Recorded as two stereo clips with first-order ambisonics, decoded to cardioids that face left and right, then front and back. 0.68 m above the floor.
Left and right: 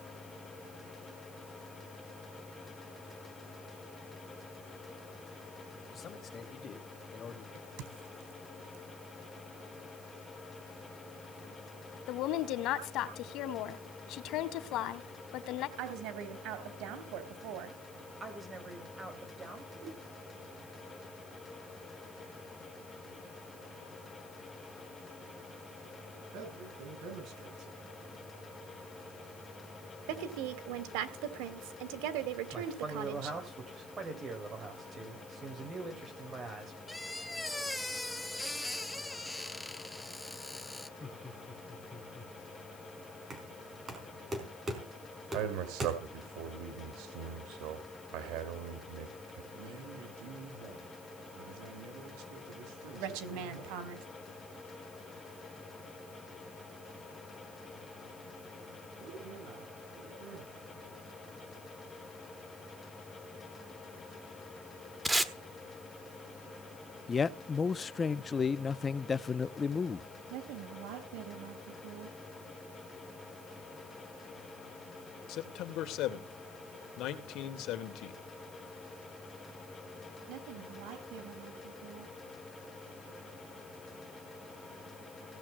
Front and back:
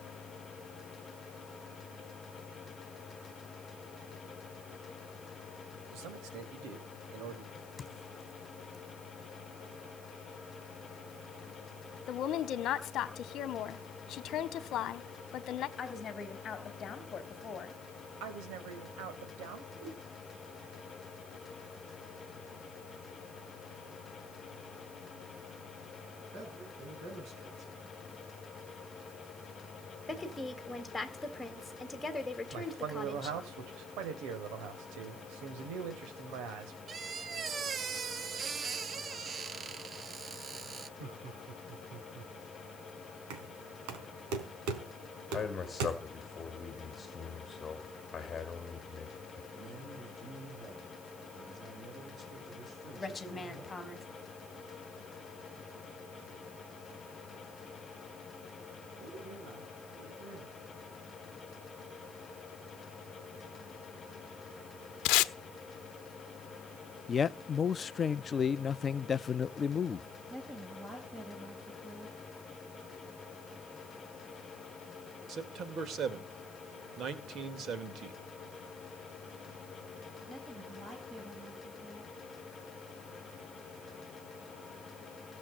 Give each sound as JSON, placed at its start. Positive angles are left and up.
{"t": 5.9, "sound": "a man speaking", "azimuth_deg": 155, "distance_m": 4.0}
{"t": 7.5, "sound": "a crack", "azimuth_deg": -75, "distance_m": 3.5}
{"t": 12.1, "sound": "a woman speaking", "azimuth_deg": 50, "distance_m": 1.8}
{"t": 15.8, "sound": "a woman speaking", "azimuth_deg": -70, "distance_m": 2.5}
{"t": 18.2, "sound": "a woman speaking", "azimuth_deg": -165, "distance_m": 4.0}
{"t": 19.8, "sound": "a whoosh", "azimuth_deg": -140, "distance_m": 3.0}
{"t": 26.3, "sound": "a man speaking", "azimuth_deg": -125, "distance_m": 9.0}
{"t": 30.1, "sound": "a woman speaking", "azimuth_deg": -85, "distance_m": 3.0}
{"t": 32.5, "sound": "a man speaking", "azimuth_deg": -155, "distance_m": 3.5}
{"t": 36.9, "sound": "a squeak", "azimuth_deg": 170, "distance_m": 0.7}
{"t": 41.0, "sound": "laughter", "azimuth_deg": 180, "distance_m": 4.5}
{"t": 43.3, "sound": "knocking", "azimuth_deg": -165, "distance_m": 4.0}
{"t": 45.3, "sound": "a man speaking", "azimuth_deg": -75, "distance_m": 2.5}
{"t": 49.5, "sound": "a man speaking", "azimuth_deg": -110, "distance_m": 7.5}
{"t": 53.0, "sound": "a woman speaking", "azimuth_deg": -80, "distance_m": 3.5}
{"t": 59.0, "sound": "a man speaking", "azimuth_deg": -135, "distance_m": 6.5}
{"t": 65.0, "sound": "tape being pulled", "azimuth_deg": -5, "distance_m": 1.0}
{"t": 67.1, "sound": "a man speaking", "azimuth_deg": 40, "distance_m": 0.5}
{"t": 70.3, "sound": "a woman speaking", "azimuth_deg": -105, "distance_m": 4.0}
{"t": 75.3, "sound": "a man speaking", "azimuth_deg": 125, "distance_m": 2.5}
{"t": 80.3, "sound": "a woman speaking", "azimuth_deg": -110, "distance_m": 4.5}